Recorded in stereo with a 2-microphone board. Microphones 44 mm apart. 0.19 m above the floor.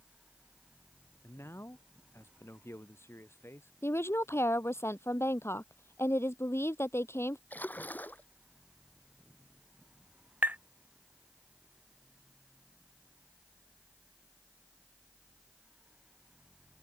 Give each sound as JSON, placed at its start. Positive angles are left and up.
{"t": 1.2, "sound": "a man speaking", "side_deg": 80}
{"t": 3.8, "sound": "a woman speaking", "side_deg": 75}
{"t": 7.5, "sound": "a splash", "side_deg": 40}
{"t": 10.4, "sound": "tapping", "side_deg": -40}